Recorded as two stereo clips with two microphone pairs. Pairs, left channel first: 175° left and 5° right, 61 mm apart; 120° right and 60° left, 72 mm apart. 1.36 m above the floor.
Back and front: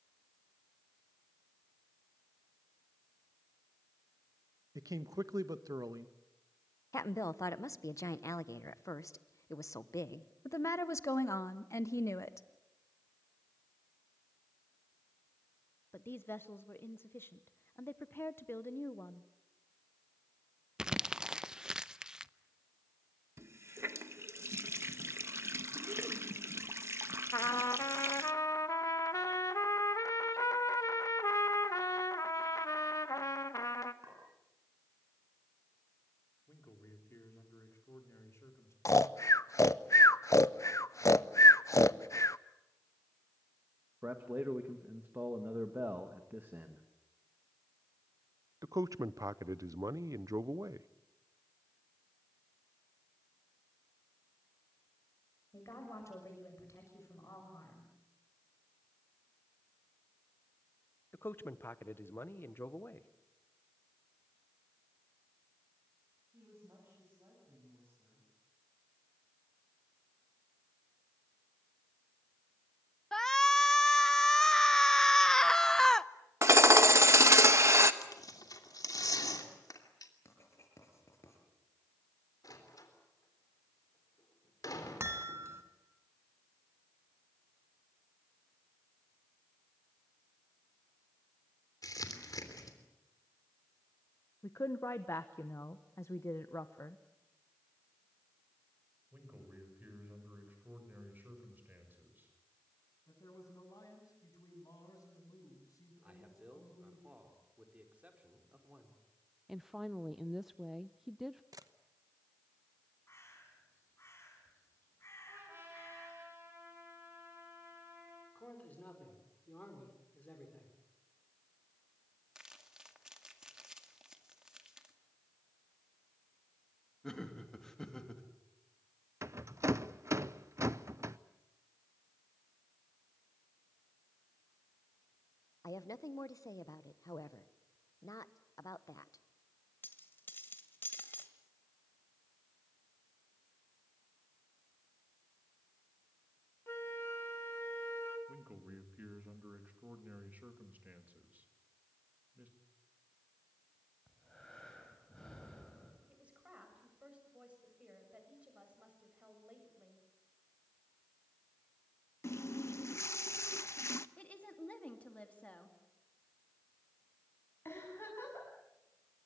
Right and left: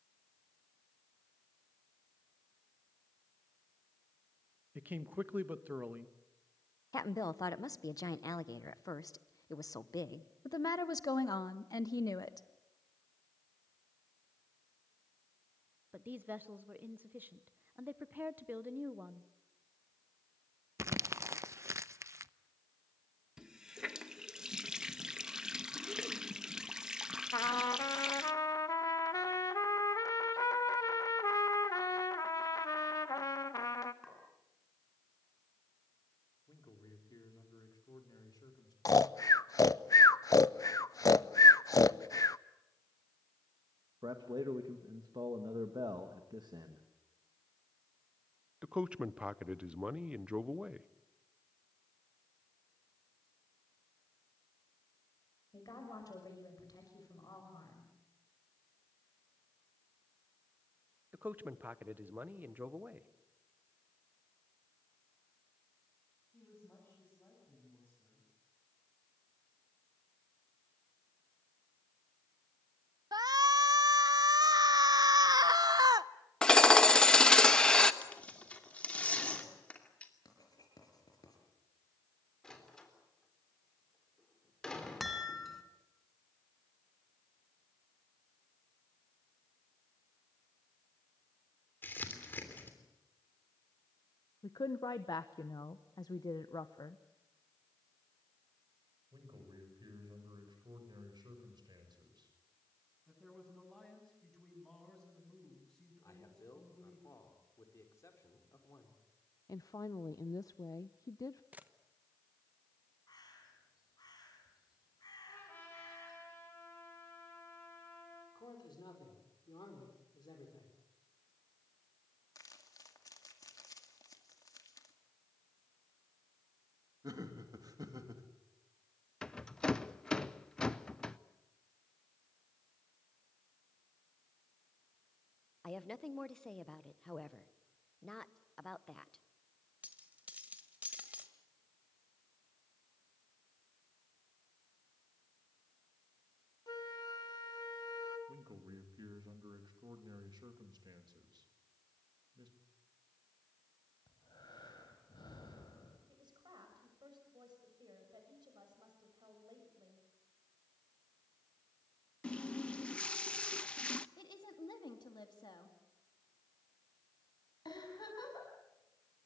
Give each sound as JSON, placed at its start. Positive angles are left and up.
{"t": 4.8, "sound": "a man speaking", "azimuth_deg": -5, "distance_m": 1.1}
{"t": 6.9, "sound": "a woman speaking", "azimuth_deg": -155, "distance_m": 1.0}
{"t": 10.4, "sound": "a woman speaking", "azimuth_deg": -150, "distance_m": 1.1}
{"t": 15.9, "sound": "a woman speaking", "azimuth_deg": 125, "distance_m": 1.1}
{"t": 20.8, "sound": "crumpling", "azimuth_deg": 55, "distance_m": 0.5}
{"t": 23.4, "sound": "a running tap", "azimuth_deg": -20, "distance_m": 0.8}
{"t": 27.3, "sound": "a trumpet", "azimuth_deg": -160, "distance_m": 1.0}
{"t": 34.0, "sound": "a clink", "azimuth_deg": -35, "distance_m": 9.5}
{"t": 36.5, "sound": "a man speaking", "azimuth_deg": -145, "distance_m": 4.0}
{"t": 38.9, "sound": "snoring", "azimuth_deg": -155, "distance_m": 0.5}
{"t": 44.0, "sound": "a man speaking", "azimuth_deg": 45, "distance_m": 1.6}
{"t": 48.6, "sound": "a man speaking", "azimuth_deg": -15, "distance_m": 0.7}
{"t": 55.5, "sound": "a woman speaking", "azimuth_deg": -150, "distance_m": 6.0}
{"t": 61.1, "sound": "a man speaking", "azimuth_deg": 125, "distance_m": 1.1}
{"t": 66.3, "sound": "a woman speaking", "azimuth_deg": -45, "distance_m": 9.5}
{"t": 73.1, "sound": "a shout", "azimuth_deg": 90, "distance_m": 0.7}
{"t": 76.4, "sound": "hammering", "azimuth_deg": -40, "distance_m": 1.1}
{"t": 78.0, "sound": "tearing paper", "azimuth_deg": 170, "distance_m": 2.5}
{"t": 80.2, "sound": "writing", "azimuth_deg": -145, "distance_m": 5.0}
{"t": 82.4, "sound": "a door slam", "azimuth_deg": 160, "distance_m": 4.0}
{"t": 85.0, "sound": "a chime", "azimuth_deg": -30, "distance_m": 2.0}
{"t": 91.8, "sound": "crumpling", "azimuth_deg": 180, "distance_m": 3.0}
{"t": 94.4, "sound": "a woman speaking", "azimuth_deg": -145, "distance_m": 0.9}
{"t": 99.1, "sound": "a man speaking", "azimuth_deg": 50, "distance_m": 6.5}
{"t": 103.1, "sound": "a man speaking", "azimuth_deg": 160, "distance_m": 10.0}
{"t": 106.0, "sound": "a man speaking", "azimuth_deg": -75, "distance_m": 4.5}
{"t": 109.5, "sound": "a woman speaking", "azimuth_deg": -90, "distance_m": 0.5}
{"t": 111.5, "sound": "a camera shutter", "azimuth_deg": -10, "distance_m": 1.0}
{"t": 113.1, "sound": "a bird", "azimuth_deg": -140, "distance_m": 6.0}
{"t": 115.3, "sound": "a trumpet", "azimuth_deg": -55, "distance_m": 7.5}
{"t": 118.3, "sound": "a man speaking", "azimuth_deg": -120, "distance_m": 4.5}
{"t": 122.3, "sound": "crumpling", "azimuth_deg": -85, "distance_m": 2.0}
{"t": 127.0, "sound": "laughter", "azimuth_deg": 95, "distance_m": 3.0}
{"t": 129.2, "sound": "a rattle", "azimuth_deg": -40, "distance_m": 0.7}
{"t": 135.6, "sound": "a woman speaking", "azimuth_deg": 160, "distance_m": 1.0}
{"t": 139.8, "sound": "a dropped coin", "azimuth_deg": 125, "distance_m": 1.7}
{"t": 146.7, "sound": "a flute", "azimuth_deg": -140, "distance_m": 3.0}
{"t": 148.3, "sound": "a man speaking", "azimuth_deg": 55, "distance_m": 2.5}
{"t": 154.1, "sound": "breathing", "azimuth_deg": -105, "distance_m": 5.0}
{"t": 156.1, "sound": "a woman speaking", "azimuth_deg": 60, "distance_m": 7.0}
{"t": 162.2, "sound": "a running tap", "azimuth_deg": 175, "distance_m": 0.7}
{"t": 164.2, "sound": "a woman speaking", "azimuth_deg": -120, "distance_m": 3.0}
{"t": 167.7, "sound": "a giggle", "azimuth_deg": -135, "distance_m": 7.0}